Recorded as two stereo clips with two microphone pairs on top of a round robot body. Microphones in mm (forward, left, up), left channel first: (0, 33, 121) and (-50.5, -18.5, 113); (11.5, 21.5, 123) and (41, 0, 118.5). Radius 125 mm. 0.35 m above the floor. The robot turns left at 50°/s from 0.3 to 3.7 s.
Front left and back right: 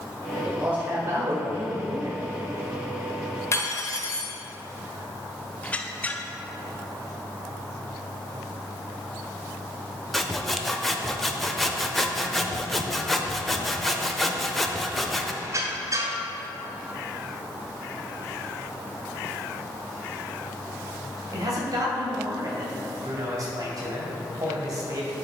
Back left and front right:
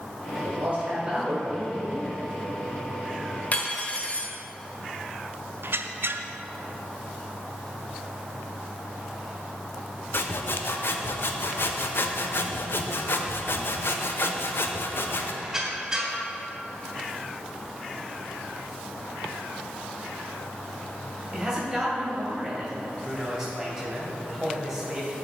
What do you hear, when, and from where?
0.4 s a man speaking: 55° right, 1.6 m; by 2.2 s 145° right, 1.6 m
3.5 s cutlery clinking: 95° left, 1.3 m; by 4.3 s 90° left, 1.3 m
5.6 s a squeak: 25° right, 0.6 m
10.1 s sawing: 140° left, 0.9 m
15.4 s a squeak: 105° right, 1.6 m
21.3 s a man speaking: 110° right, 3 m